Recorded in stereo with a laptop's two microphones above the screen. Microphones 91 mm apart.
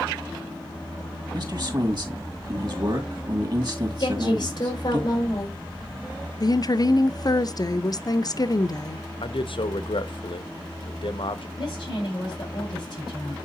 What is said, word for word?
Mister Swainson, in his work on the instincts of... Yet you still felt lonely. The intervening Thursday was Thanksgiving Day. I did so regretfully. The dim object. Miss Channing was the oldest teacher in the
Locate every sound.
1.3 s a man speaking: 50° right (ahead or behind), 1.9 m
4.0 s a woman speaking: 50° left (ahead or behind), 3.5 m
6.4 s a woman speaking: 45° left (ahead or behind), 0.6 m
9.2 s a man speaking: 70° left (ahead or behind), 0.8 m
11.6 s a woman speaking: 45° left (ahead or behind), 5 m